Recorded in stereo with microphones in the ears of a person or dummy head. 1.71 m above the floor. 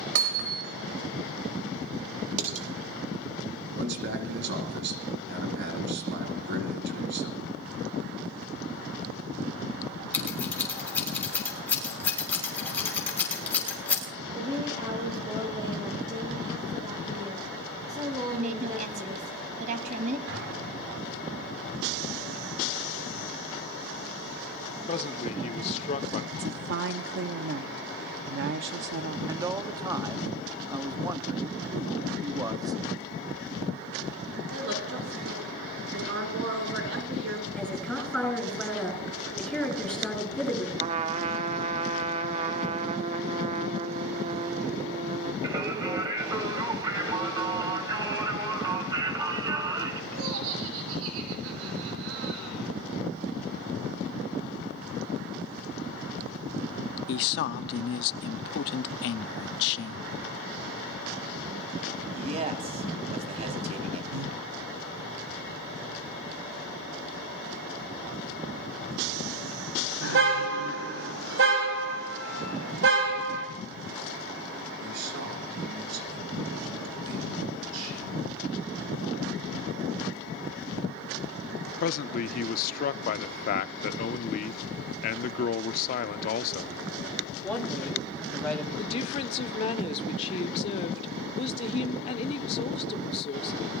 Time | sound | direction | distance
0.1 | hammering | 75° right (ahead or behind) | 2 m
2.4 | dishes clattering | 45° right (ahead or behind) | 2.5 m
3.8 | a man speaking | 60° right (ahead or behind) | 5 m
10.1 | scissors | 5° left (ahead or behind) | 5 m
14.3 | a woman speaking | 25° right (ahead or behind) | 6.5 m
18.3 | a woman speaking | 50° right (ahead or behind) | 2.5 m
20.3 | an explosion | 70° right (ahead or behind) | 8 m
24.9 | a man speaking | 35° left (ahead or behind) | 1.0 m
26.3 | a woman speaking | 55° right (ahead or behind) | 0.9 m
29.3 | a man speaking | 15° right (ahead or behind) | 0.7 m
34.5 | a woman speaking | 80° right | 5.5 m
37.5 | a woman speaking | 5° left (ahead or behind) | 8.5 m
40.8 | a trumpet | 35° right (ahead or behind) | 0.7 m
45.4 | singing | 25° right (ahead or behind) | 3 m
50.1 | laughter | 80° right | 9 m
57.1 | a man speaking | 60° left (ahead or behind) | 0.7 m
62.0 | a man speaking | 40° right (ahead or behind) | 3.5 m
64.1 | breathing | 60° right (ahead or behind) | 0.6 m
70.0 | a car horn | 75° right (ahead or behind) | 5.5 m
74.8 | a man speaking | 85° right | 6 m
81.8 | a man speaking | 45° left (ahead or behind) | 0.5 m
87.4 | a woman speaking | 5° left (ahead or behind) | 3.5 m
88.8 | a woman speaking | 30° left (ahead or behind) | 1.0 m